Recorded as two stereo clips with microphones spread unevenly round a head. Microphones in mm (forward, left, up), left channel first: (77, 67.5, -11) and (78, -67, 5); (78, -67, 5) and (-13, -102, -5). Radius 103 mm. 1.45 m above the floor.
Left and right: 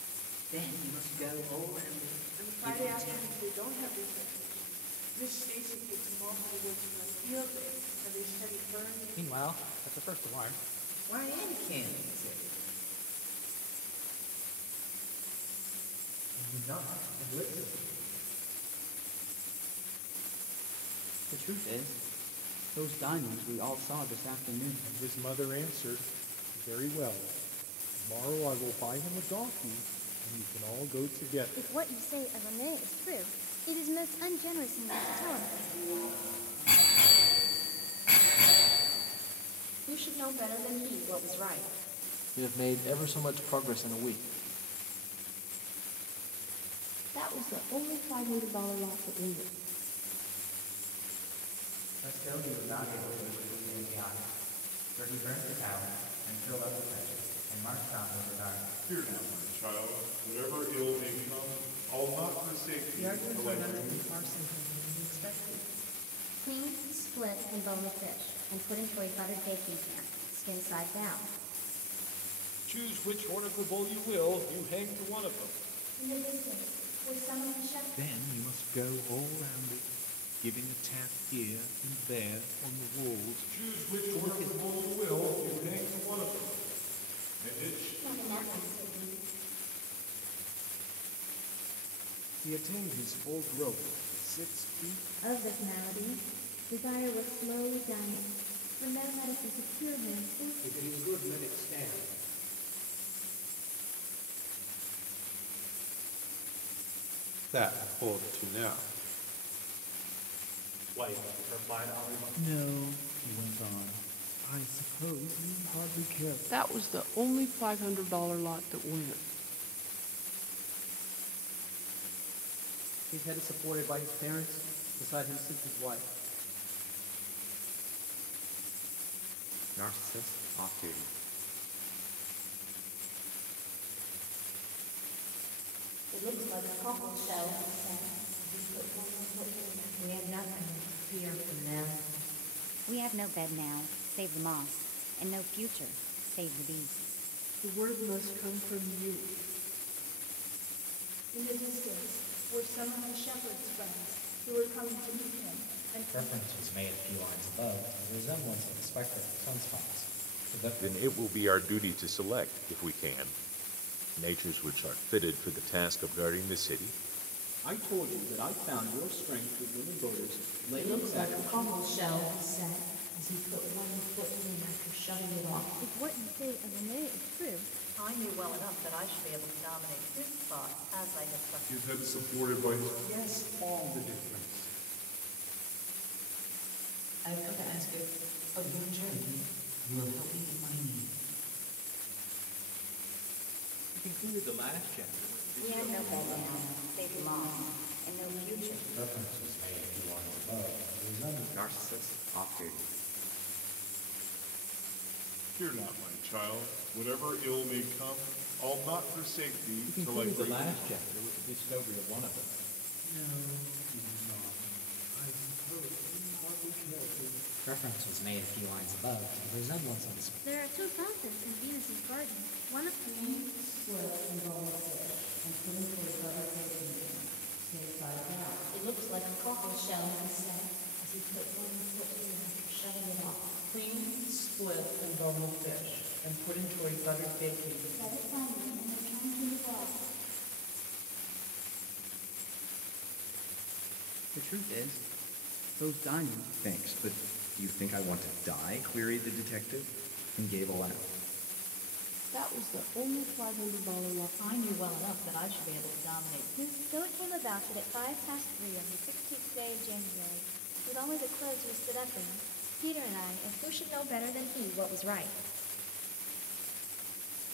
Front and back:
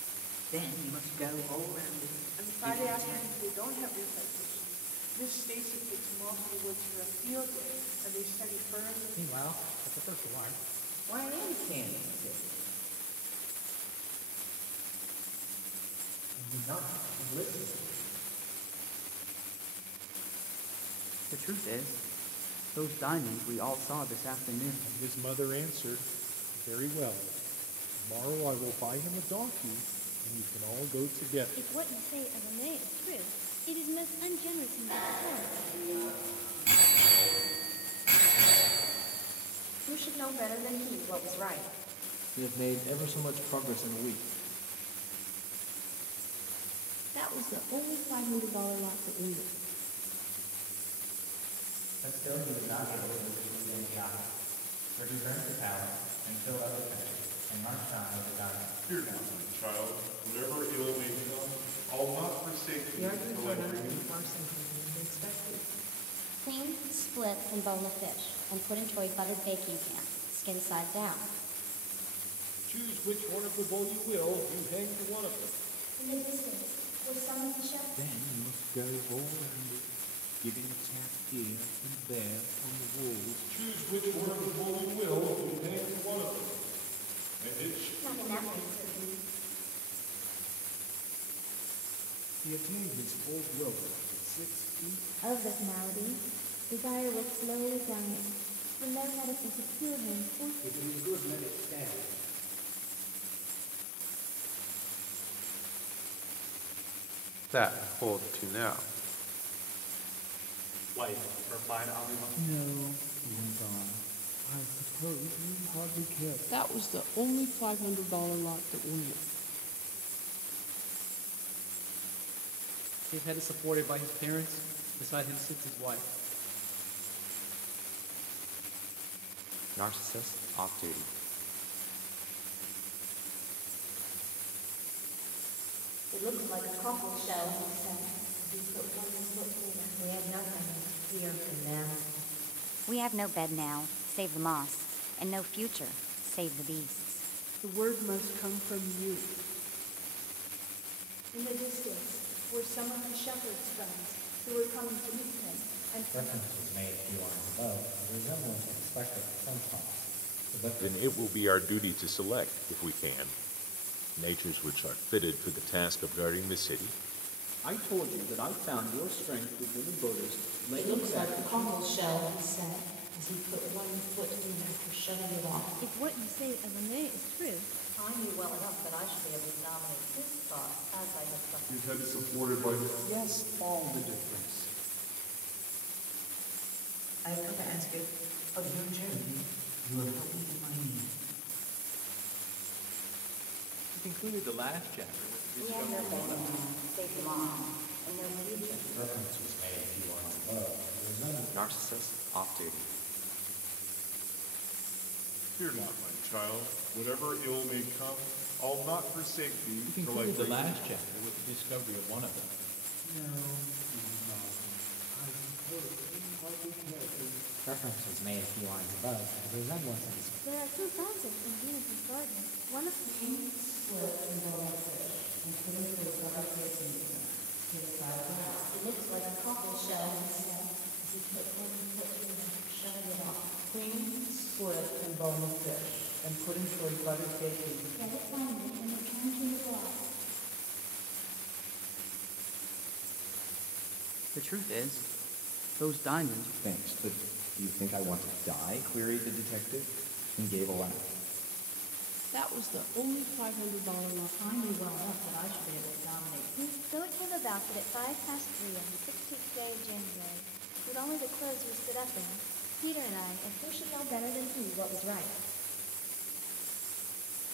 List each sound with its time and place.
0.5 s a man speaking: 90° right, 2.5 m
2.4 s a woman speaking: 80° right, 4.5 m
9.2 s a man speaking: 50° left, 1.0 m
11.1 s a man speaking: 120° left, 3.5 m
16.4 s a man speaking: 115° right, 4 m
21.3 s a man speaking: 45° right, 1.2 m
24.8 s a man speaking: 155° left, 0.8 m
31.6 s a woman speaking: 20° left, 0.8 m
34.9 s a bicycle bell: 175° left, 6.5 m
39.9 s a woman speaking: 45° right, 3.5 m
42.4 s a man speaking: 40° left, 1.2 m
47.1 s a woman speaking: 165° left, 1.2 m
52.0 s a man speaking: 150° right, 7.5 m
58.9 s a man speaking: 85° right, 10 m
63.0 s a woman speaking: 95° right, 6.5 m
66.4 s a woman speaking: 125° right, 1.9 m
72.7 s a man speaking: 55° left, 1.6 m
76.0 s a woman speaking: 130° right, 8.5 m
78.0 s a man speaking: 60° left, 0.8 m
83.5 s a man speaking: 140° right, 8.5 m
88.0 s a woman speaking: 55° right, 8 m
92.4 s a man speaking: 25° left, 1.4 m
95.2 s a woman speaking: 120° left, 1.2 m
100.6 s a man speaking: 115° left, 3 m
107.5 s a man speaking: 55° right, 1.1 m
111.0 s a man speaking: 65° right, 5 m
112.4 s a man speaking: 75° left, 1.1 m
116.5 s a woman speaking: 10° right, 0.8 m
123.1 s a man speaking: 165° right, 1.1 m
129.8 s a man speaking: 130° right, 0.7 m
136.1 s a woman speaking: 55° right, 5 m
140.0 s a woman speaking: 115° right, 7 m
142.9 s a woman speaking: 70° right, 0.5 m
147.6 s a woman speaking: 90° right, 1.7 m
151.3 s a woman speaking: 70° right, 3.5 m
156.1 s a man speaking: 70° left, 2.5 m
160.8 s a man speaking: 25° right, 0.6 m
167.6 s a man speaking: 55° right, 1.9 m
170.8 s a woman speaking: 130° right, 4.5 m
175.8 s a woman speaking: 165° right, 0.6 m
178.0 s a woman speaking: 25° right, 3 m
181.7 s a man speaking: 125° left, 3 m
183.0 s a man speaking: 120° right, 3 m
187.2 s a man speaking: 40° right, 5 m
193.9 s a man speaking: 95° right, 2 m
195.6 s a woman speaking: 130° left, 6.5 m
198.9 s a man speaking: 160° right, 3.5 m
201.5 s a man speaking: 135° right, 1.7 m
205.6 s a man speaking: 35° right, 1.9 m
209.9 s a man speaking: 155° right, 1.3 m
213.0 s a man speaking: 120° left, 3.5 m
217.7 s a man speaking: 105° left, 1.3 m
220.4 s a woman speaking: 95° left, 0.9 m
223.0 s a woman speaking: 155° right, 9.5 m
228.7 s a woman speaking: 155° left, 7.5 m
233.7 s a woman speaking: 120° left, 4.5 m
238.0 s a woman speaking: 175° right, 8.5 m
244.3 s a man speaking: 75° right, 1.1 m
246.6 s a man speaking: 135° left, 1.1 m
252.3 s a woman speaking: 165° right, 1.1 m
254.4 s a woman speaking: 60° left, 1.6 m
256.9 s a woman speaking: 30° right, 1.5 m
263.6 s a woman speaking: 70° left, 1.3 m